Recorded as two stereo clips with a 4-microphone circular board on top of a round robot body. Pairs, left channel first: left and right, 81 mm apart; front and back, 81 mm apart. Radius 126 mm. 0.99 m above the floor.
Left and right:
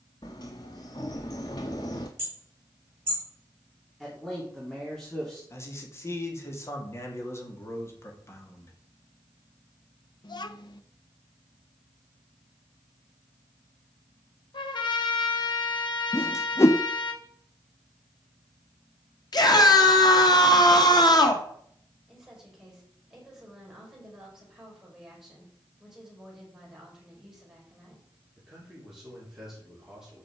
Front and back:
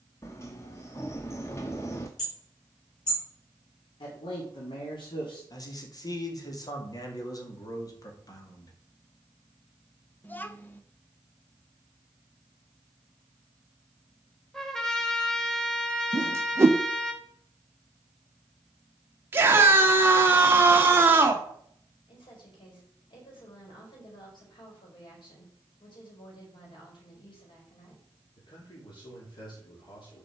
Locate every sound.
0.2 s a sliding door: 55° left, 0.5 m
2.2 s hammering: 30° right, 6 m
4.0 s a man speaking: 5° left, 2 m
5.5 s a man speaking: 35° left, 2.5 m
10.2 s a child speaking: 65° left, 1.0 m
14.5 s a trumpet: 85° left, 1.7 m
16.1 s a whoosh: 135° left, 0.7 m
19.3 s a scream: 120° left, 1.7 m
22.1 s a woman speaking: 5° right, 5.5 m
28.4 s a man speaking: 5° right, 3.5 m